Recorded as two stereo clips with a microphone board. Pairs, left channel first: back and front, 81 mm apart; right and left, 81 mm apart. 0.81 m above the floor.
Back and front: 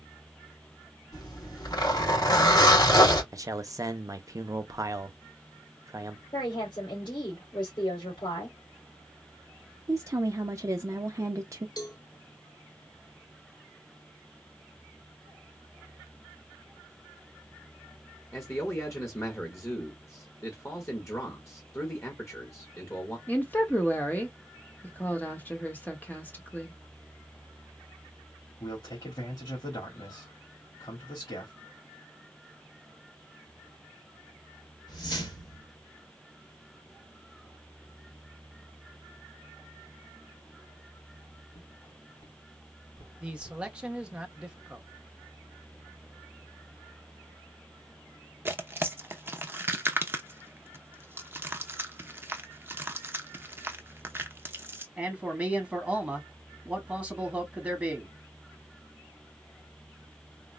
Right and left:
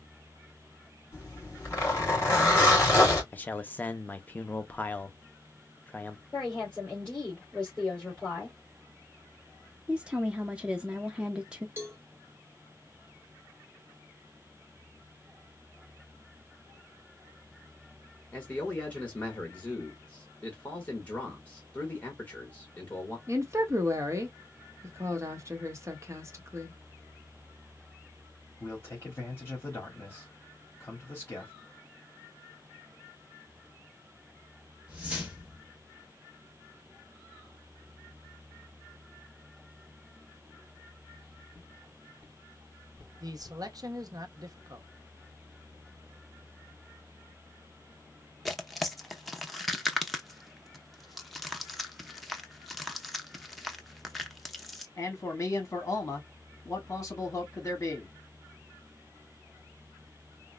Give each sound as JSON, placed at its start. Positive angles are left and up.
{"t": 1.1, "sound": "a zipper", "azimuth_deg": -150, "distance_m": 2.5}
{"t": 3.3, "sound": "a man speaking", "azimuth_deg": -30, "distance_m": 0.6}
{"t": 6.3, "sound": "a woman speaking", "azimuth_deg": -170, "distance_m": 2.0}
{"t": 9.9, "sound": "a woman speaking", "azimuth_deg": 20, "distance_m": 0.5}
{"t": 11.8, "sound": "a cowbell", "azimuth_deg": 150, "distance_m": 0.9}
{"t": 18.3, "sound": "a man speaking", "azimuth_deg": -150, "distance_m": 1.2}
{"t": 23.3, "sound": "a woman speaking", "azimuth_deg": 120, "distance_m": 1.1}
{"t": 28.6, "sound": "a man speaking", "azimuth_deg": -150, "distance_m": 1.9}
{"t": 34.9, "sound": "a whoosh", "azimuth_deg": 165, "distance_m": 1.4}
{"t": 41.5, "sound": "footsteps", "azimuth_deg": -150, "distance_m": 2.5}
{"t": 43.2, "sound": "a man speaking", "azimuth_deg": 75, "distance_m": 0.7}
{"t": 48.5, "sound": "tearing paper", "azimuth_deg": 0, "distance_m": 0.6}
{"t": 55.0, "sound": "a man speaking", "azimuth_deg": -70, "distance_m": 1.0}